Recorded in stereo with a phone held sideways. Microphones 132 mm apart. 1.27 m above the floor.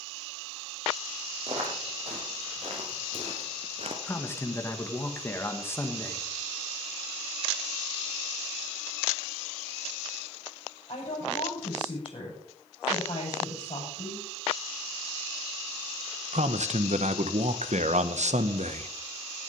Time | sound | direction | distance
1.5 | footsteps | 50° right (ahead or behind) | 3.5 m
4.1 | a man speaking | 20° left (ahead or behind) | 1.5 m
10.9 | a woman speaking | 45° left (ahead or behind) | 10 m
16.3 | a man speaking | 65° right (ahead or behind) | 1.0 m